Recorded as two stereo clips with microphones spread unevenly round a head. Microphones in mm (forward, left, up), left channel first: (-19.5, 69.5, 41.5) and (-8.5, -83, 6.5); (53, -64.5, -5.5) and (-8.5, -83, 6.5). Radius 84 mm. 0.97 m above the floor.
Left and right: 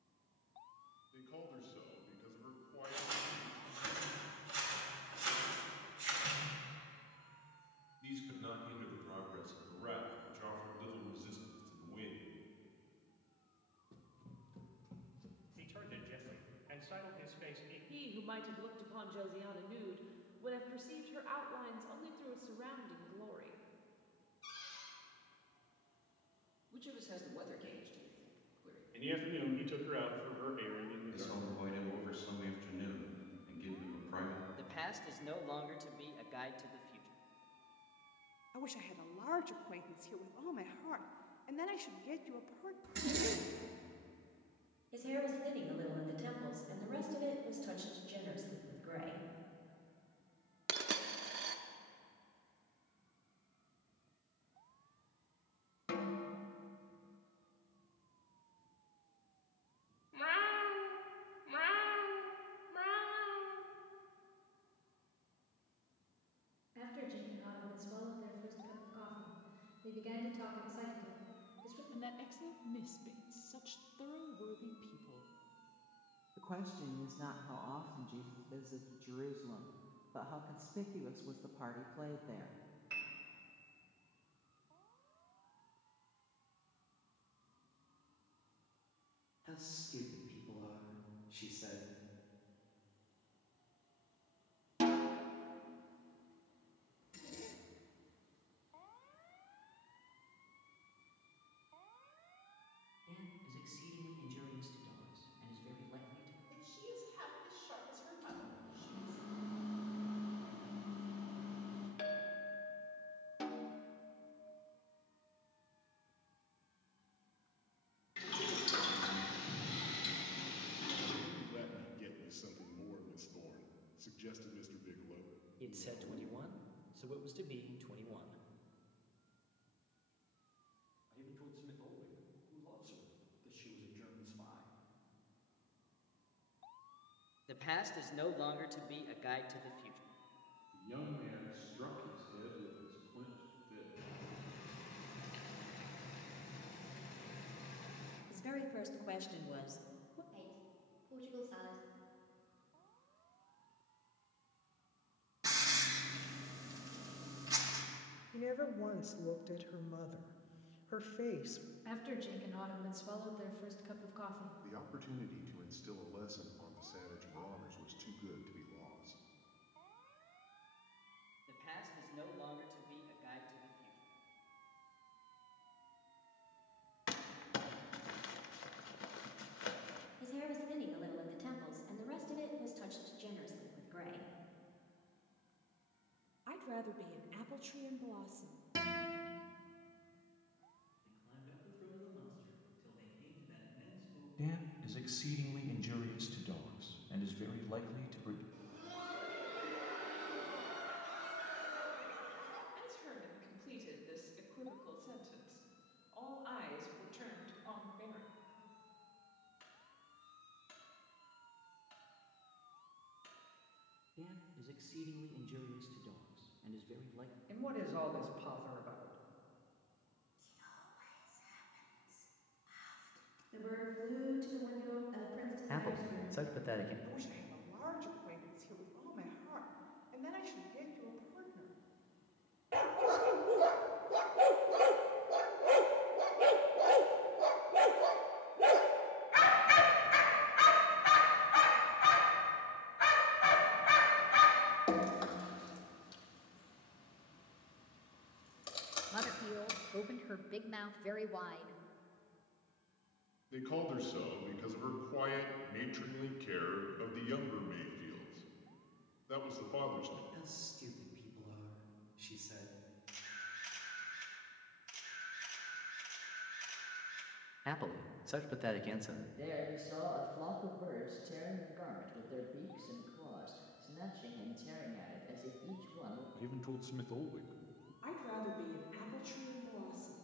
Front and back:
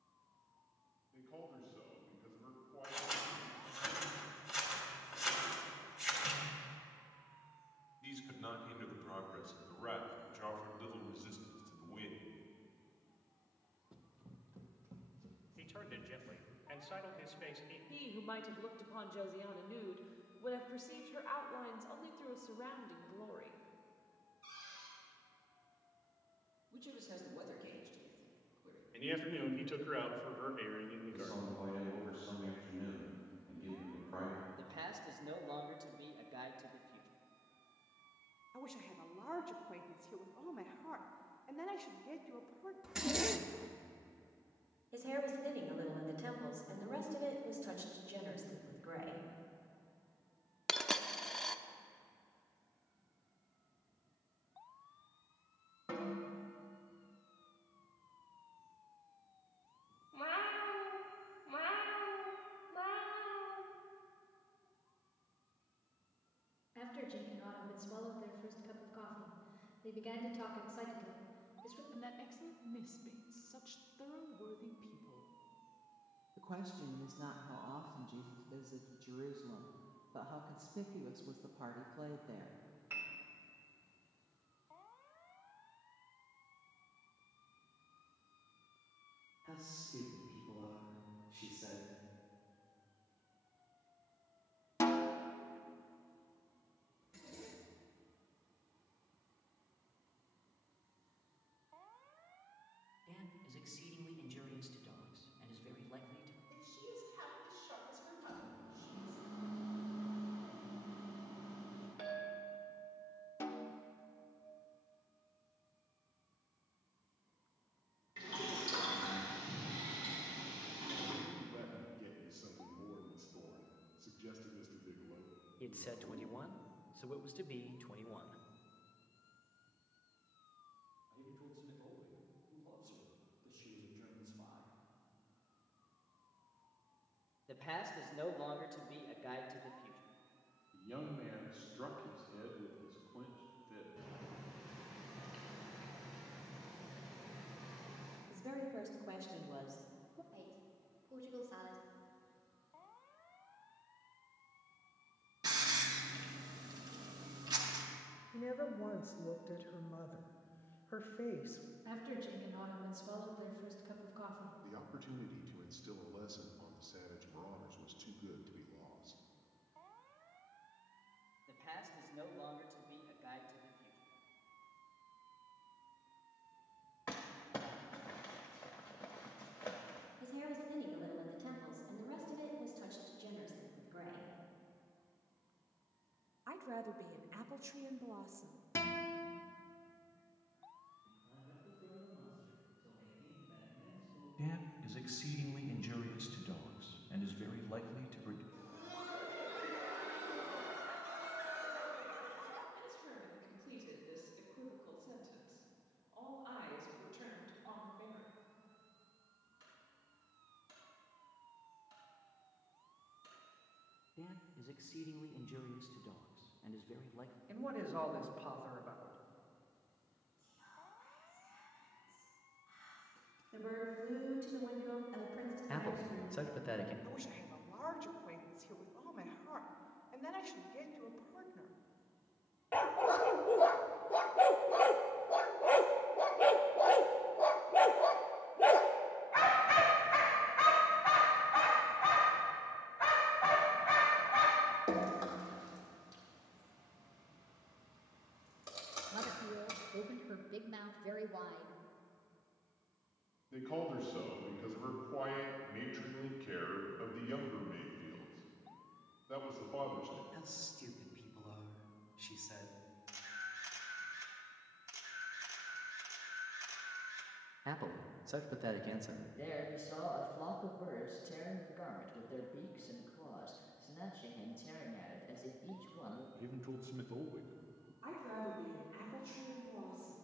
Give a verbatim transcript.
They called her so because of her quiet These could not hinder the progress of the raft, which offered little resistance to the wind. He turned it gently, and sidled his face in. He who might have looked upon Josiana nude would have perceived her outlines only through a surrounding glory. Which of us has the weather gauge, do you think? Queried. In the afternoon, he took her out for her airing in the garden. At some point over some afternoon, and give you a private... The past is no longer to be a guide to the future. I wish I had a large acquaintance here with all my heart, and then I should get you a per... His hair was thinning a little at the temples, and the rest of it was touched generously with gray. After Jake and Otto had swallowed their first cup of coffee, they began to talk excitedly. And that excellent Miss Bates, such thorough worthy people. The question is not how often Jesus visited Jerusalem, but how conspicuous was the part he played there. How stupid people are, she said. Anne is exceedingly injurious to dogs, and is very likely to... And she is half as sharp as her mother. She is... Maybe you better get me something more, Miss Thorne, suggested Mister Bigelow. He had said twenty-one, so it was to be twenty-one. I even told Smith Olding, who loves her, that she was a German spy. The past is no longer to be a guide to the future. The young man struck his head with his clenched fist. His very first question was, what eight? Portugal salad. He never once looked at her mother. Her face. After Jake and Otto had swallowed their first cup of coffee. The opportunity to instill a lesson upon the savage marauders was too good to be lost. The past is no longer to be a guide to the future. His hair was thinning a little at the temples, and the rest of it was touched generously with gray. I'd rather be an apple tree in blossom. They climbed up the throat of the monster till they came to that minuscule... Damp is exceedingly injurious to dogs, and is very likely to produce... As Herman completed this equivocal sentence, all eyes were turned upon the Baron. Damp is exceedingly injurious to dogs, and is very likely... And what is all this pother about? It always happens after... The bird flew to the window of Princess Claire's room. Apple, such pathetic... I wish I had a large acquaintance here with all my heart, and then I should get you a partner. Mother Eel opened her big mouth very wide. They called her so because of her quiet, matronly care of the younger Mayfields. That was the father's name. How stupid people are, she said. Happily, such pathetic insolence. There he saw a flock of birds tearing the garment with their beaks and claws, snatching and tearing at it as if each one... I even told Smith Olding. I'd rather be an apple tree in blossom.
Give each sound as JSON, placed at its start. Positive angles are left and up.
{"t": 1.1, "sound": "a man speaking", "azimuth_deg": 110, "distance_m": 1.5}
{"t": 2.8, "sound": "scissors", "azimuth_deg": -80, "distance_m": 3.0}
{"t": 8.0, "sound": "a man speaking", "azimuth_deg": -65, "distance_m": 2.5}
{"t": 13.9, "sound": "running footsteps", "azimuth_deg": -100, "distance_m": 1.4}
{"t": 15.6, "sound": "a man speaking", "azimuth_deg": -75, "distance_m": 1.6}
{"t": 17.9, "sound": "a woman speaking", "azimuth_deg": -45, "distance_m": 0.8}
{"t": 24.4, "sound": "a cupboard door", "azimuth_deg": 155, "distance_m": 3.0}
{"t": 26.7, "sound": "a man speaking", "azimuth_deg": -140, "distance_m": 2.5}
{"t": 28.9, "sound": "a man speaking", "azimuth_deg": -70, "distance_m": 1.4}
{"t": 31.1, "sound": "a man speaking", "azimuth_deg": 125, "distance_m": 4.0}
{"t": 34.6, "sound": "a man speaking", "azimuth_deg": -170, "distance_m": 0.8}
{"t": 38.5, "sound": "a woman speaking", "azimuth_deg": 85, "distance_m": 0.5}
{"t": 42.8, "sound": "a zipper", "azimuth_deg": -95, "distance_m": 0.6}
{"t": 44.9, "sound": "a woman speaking", "azimuth_deg": -110, "distance_m": 3.0}
{"t": 50.7, "sound": "a dropped coin", "azimuth_deg": -75, "distance_m": 0.6}
{"t": 55.9, "sound": "a snare drum", "azimuth_deg": 120, "distance_m": 1.1}
{"t": 60.1, "sound": "a cat meowing", "azimuth_deg": 70, "distance_m": 0.6}
{"t": 66.8, "sound": "a woman speaking", "azimuth_deg": -55, "distance_m": 3.0}
{"t": 71.9, "sound": "a woman speaking", "azimuth_deg": 55, "distance_m": 0.5}
{"t": 76.4, "sound": "a woman speaking", "azimuth_deg": -155, "distance_m": 0.6}
{"t": 82.9, "sound": "a piano", "azimuth_deg": -110, "distance_m": 1.6}
{"t": 89.4, "sound": "a man speaking", "azimuth_deg": 155, "distance_m": 2.5}
{"t": 94.8, "sound": "a snare drum", "azimuth_deg": -35, "distance_m": 1.0}
{"t": 97.0, "sound": "a zipper", "azimuth_deg": 100, "distance_m": 0.9}
{"t": 103.1, "sound": "a man speaking", "azimuth_deg": -75, "distance_m": 2.5}
{"t": 106.5, "sound": "a woman speaking", "azimuth_deg": -150, "distance_m": 4.0}
{"t": 108.2, "sound": "a microwave", "azimuth_deg": 180, "distance_m": 3.0}
{"t": 112.0, "sound": "a clink", "azimuth_deg": 135, "distance_m": 1.4}
{"t": 113.4, "sound": "a snare drum", "azimuth_deg": 35, "distance_m": 0.6}
{"t": 118.2, "sound": "boiling", "azimuth_deg": 150, "distance_m": 2.0}
{"t": 121.2, "sound": "a man speaking", "azimuth_deg": 140, "distance_m": 1.1}
{"t": 125.6, "sound": "a man speaking", "azimuth_deg": -45, "distance_m": 0.8}
{"t": 131.1, "sound": "a man speaking", "azimuth_deg": -160, "distance_m": 3.0}
{"t": 137.5, "sound": "a man speaking", "azimuth_deg": 95, "distance_m": 0.7}
{"t": 140.7, "sound": "a man speaking", "azimuth_deg": -90, "distance_m": 1.3}
{"t": 144.0, "sound": "boiling", "azimuth_deg": 115, "distance_m": 1.6}
{"t": 148.3, "sound": "a woman speaking", "azimuth_deg": 130, "distance_m": 1.0}
{"t": 150.3, "sound": "a woman speaking", "azimuth_deg": -125, "distance_m": 1.7}
{"t": 155.4, "sound": "a hiss", "azimuth_deg": -155, "distance_m": 1.1}
{"t": 158.3, "sound": "a woman speaking", "azimuth_deg": 50, "distance_m": 0.6}
{"t": 161.8, "sound": "a woman speaking", "azimuth_deg": -170, "distance_m": 1.9}
{"t": 164.6, "sound": "a man speaking", "azimuth_deg": -155, "distance_m": 1.2}
{"t": 171.5, "sound": "a man speaking", "azimuth_deg": -115, "distance_m": 1.7}
{"t": 177.1, "sound": "crumpling", "azimuth_deg": 95, "distance_m": 0.7}
{"t": 180.2, "sound": "a woman speaking", "azimuth_deg": -170, "distance_m": 2.5}
{"t": 186.5, "sound": "a woman speaking", "azimuth_deg": -120, "distance_m": 0.8}
{"t": 188.8, "sound": "a guitar", "azimuth_deg": -10, "distance_m": 0.6}
{"t": 191.0, "sound": "a man speaking", "azimuth_deg": 125, "distance_m": 4.0}
{"t": 194.4, "sound": "a man speaking", "azimuth_deg": 25, "distance_m": 0.7}
{"t": 198.5, "sound": "laughter", "azimuth_deg": -110, "distance_m": 1.5}
{"t": 202.8, "sound": "a woman speaking", "azimuth_deg": -170, "distance_m": 3.5}
{"t": 209.6, "sound": "a clunk", "azimuth_deg": 175, "distance_m": 3.5}
{"t": 214.2, "sound": "a man speaking", "azimuth_deg": -40, "distance_m": 0.6}
{"t": 217.5, "sound": "a man speaking", "azimuth_deg": -100, "distance_m": 1.5}
{"t": 220.4, "sound": "whispering", "azimuth_deg": 85, "distance_m": 1.2}
{"t": 223.5, "sound": "a woman speaking", "azimuth_deg": -110, "distance_m": 2.5}
{"t": 225.7, "sound": "a man speaking", "azimuth_deg": 5, "distance_m": 0.8}
{"t": 227.0, "sound": "a woman speaking", "azimuth_deg": -60, "distance_m": 1.4}
{"t": 232.7, "sound": "a dog barking", "azimuth_deg": -50, "distance_m": 0.6}
{"t": 239.3, "sound": "a dog barking", "azimuth_deg": 95, "distance_m": 1.2}
{"t": 244.9, "sound": "dripping", "azimuth_deg": 150, "distance_m": 1.0}
{"t": 249.1, "sound": "a woman speaking", "azimuth_deg": -175, "distance_m": 0.6}
{"t": 253.5, "sound": "a man speaking", "azimuth_deg": 110, "distance_m": 1.4}
{"t": 260.3, "sound": "a man speaking", "azimuth_deg": -60, "distance_m": 1.8}
{"t": 263.1, "sound": "a camera shutter", "azimuth_deg": -125, "distance_m": 1.4}
{"t": 267.6, "sound": "a man speaking", "azimuth_deg": -160, "distance_m": 0.7}
{"t": 269.4, "sound": "a man speaking", "azimuth_deg": -40, "distance_m": 1.3}
{"t": 276.4, "sound": "a man speaking", "azimuth_deg": 165, "distance_m": 0.7}
{"t": 278.0, "sound": "a woman speaking", "azimuth_deg": 155, "distance_m": 3.0}